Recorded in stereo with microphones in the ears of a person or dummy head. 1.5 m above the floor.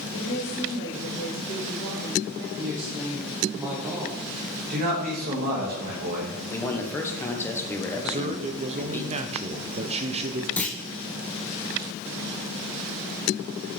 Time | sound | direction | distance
0.1 | a woman speaking | 30° left (ahead or behind) | 3 m
2.6 | a man speaking | 10° right (ahead or behind) | 0.9 m
4.7 | a man speaking | 50° right (ahead or behind) | 1.8 m
6.5 | a man speaking | 15° left (ahead or behind) | 1.0 m
8.1 | a man speaking | 30° right (ahead or behind) | 0.5 m
10.6 | a clunk | 10° left (ahead or behind) | 0.6 m